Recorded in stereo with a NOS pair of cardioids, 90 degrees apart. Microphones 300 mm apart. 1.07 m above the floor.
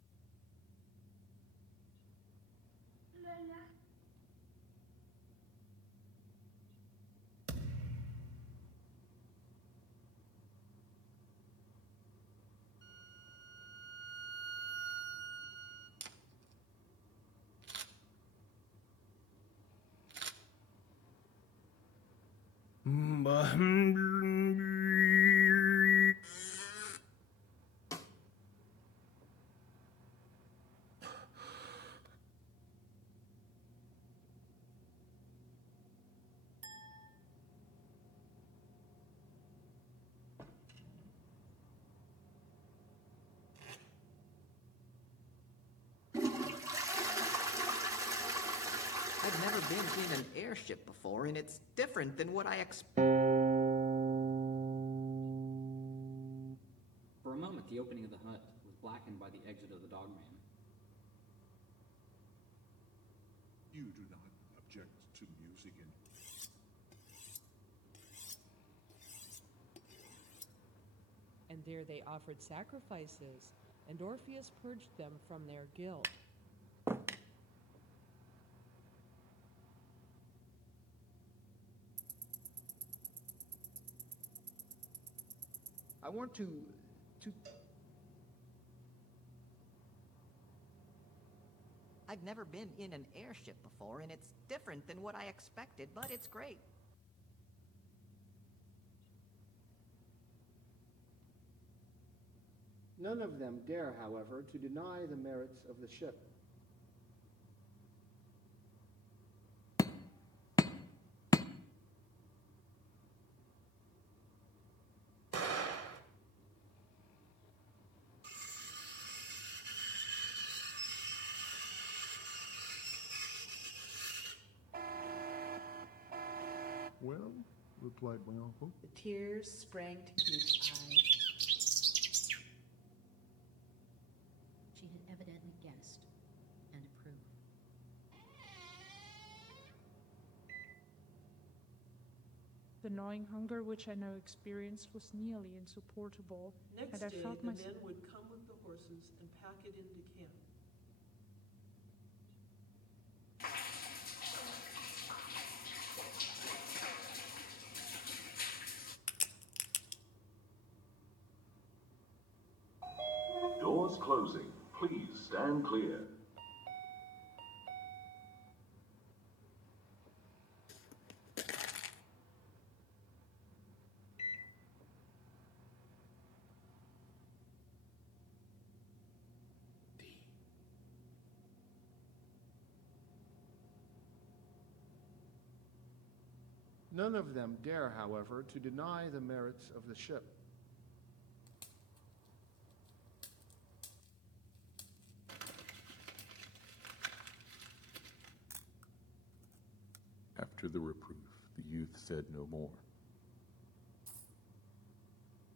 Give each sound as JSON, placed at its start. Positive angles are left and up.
{"t": 3.1, "sound": "a child speaking", "azimuth_deg": -45, "distance_m": 1.9}
{"t": 7.5, "sound": "a thud", "azimuth_deg": -55, "distance_m": 2.0}
{"t": 12.8, "sound": "a violin", "azimuth_deg": -40, "distance_m": 2.0}
{"t": 16.0, "sound": "a camera shutter", "azimuth_deg": -40, "distance_m": 1.2}
{"t": 22.9, "sound": "singing", "azimuth_deg": 40, "distance_m": 0.5}
{"t": 26.2, "sound": "a squeak", "azimuth_deg": 40, "distance_m": 0.6}
{"t": 27.9, "sound": "a snare drum", "azimuth_deg": 10, "distance_m": 1.1}
{"t": 31.0, "sound": "breathing", "azimuth_deg": -35, "distance_m": 0.8}
{"t": 36.6, "sound": "a clink", "azimuth_deg": -70, "distance_m": 2.5}
{"t": 40.4, "sound": "a drawer", "azimuth_deg": -10, "distance_m": 1.9}
{"t": 43.5, "sound": "tape being pulled", "azimuth_deg": -70, "distance_m": 3.0}
{"t": 46.1, "sound": "a toilet flushing", "azimuth_deg": -10, "distance_m": 1.6}
{"t": 49.2, "sound": "a man speaking", "azimuth_deg": 40, "distance_m": 1.0}
{"t": 53.0, "sound": "a guitar", "azimuth_deg": -25, "distance_m": 0.6}
{"t": 57.2, "sound": "a man speaking", "azimuth_deg": -35, "distance_m": 2.0}
{"t": 63.7, "sound": "a man speaking", "azimuth_deg": -35, "distance_m": 2.0}
{"t": 66.0, "sound": "cutlery clinking", "azimuth_deg": 25, "distance_m": 1.0}
{"t": 71.5, "sound": "a woman speaking", "azimuth_deg": -20, "distance_m": 0.7}
{"t": 76.0, "sound": "tapping", "azimuth_deg": -10, "distance_m": 0.5}
{"t": 82.0, "sound": "ticking", "azimuth_deg": -55, "distance_m": 1.6}
{"t": 86.0, "sound": "a man speaking", "azimuth_deg": -5, "distance_m": 1.0}
{"t": 87.5, "sound": "a cowbell", "azimuth_deg": -50, "distance_m": 1.8}
{"t": 92.1, "sound": "a man speaking", "azimuth_deg": 0, "distance_m": 0.8}
{"t": 96.0, "sound": "a dropped coin", "azimuth_deg": -15, "distance_m": 2.5}
{"t": 103.0, "sound": "a man speaking", "azimuth_deg": -30, "distance_m": 2.0}
{"t": 109.8, "sound": "hammering", "azimuth_deg": 10, "distance_m": 0.5}
{"t": 115.3, "sound": "an explosion", "azimuth_deg": -55, "distance_m": 2.5}
{"t": 118.2, "sound": "cutlery clinking", "azimuth_deg": -35, "distance_m": 2.0}
{"t": 124.7, "sound": "a buzzer", "azimuth_deg": -30, "distance_m": 0.6}
{"t": 127.0, "sound": "a man speaking", "azimuth_deg": 60, "distance_m": 0.6}
{"t": 128.8, "sound": "a woman speaking", "azimuth_deg": -5, "distance_m": 1.6}
{"t": 130.2, "sound": "a bird", "azimuth_deg": -55, "distance_m": 1.0}
{"t": 134.8, "sound": "a woman speaking", "azimuth_deg": -40, "distance_m": 1.5}
{"t": 138.1, "sound": "a squeak", "azimuth_deg": -15, "distance_m": 2.5}
{"t": 140.5, "sound": "a microwave", "azimuth_deg": -45, "distance_m": 0.5}
{"t": 142.8, "sound": "a woman speaking", "azimuth_deg": -5, "distance_m": 0.8}
{"t": 146.7, "sound": "a woman speaking", "azimuth_deg": -70, "distance_m": 3.0}
{"t": 153.4, "sound": "dripping", "azimuth_deg": 30, "distance_m": 0.9}
{"t": 159.1, "sound": "a crack", "azimuth_deg": 25, "distance_m": 0.6}
{"t": 162.8, "sound": "a sliding door", "azimuth_deg": -10, "distance_m": 1.8}
{"t": 166.4, "sound": "a chime", "azimuth_deg": -60, "distance_m": 0.7}
{"t": 170.7, "sound": "a pop", "azimuth_deg": 45, "distance_m": 0.7}
{"t": 174.2, "sound": "a microwave", "azimuth_deg": 20, "distance_m": 0.6}
{"t": 180.0, "sound": "whispering", "azimuth_deg": 55, "distance_m": 1.1}
{"t": 186.9, "sound": "a man speaking", "azimuth_deg": -65, "distance_m": 0.9}
{"t": 191.5, "sound": "a pop", "azimuth_deg": 15, "distance_m": 1.4}
{"t": 195.3, "sound": "crumpling", "azimuth_deg": -50, "distance_m": 2.0}
{"t": 198.5, "sound": "a camera shutter", "azimuth_deg": -10, "distance_m": 0.5}
{"t": 200.4, "sound": "a man speaking", "azimuth_deg": 15, "distance_m": 0.6}
{"t": 204.1, "sound": "a dropped coin", "azimuth_deg": -30, "distance_m": 2.5}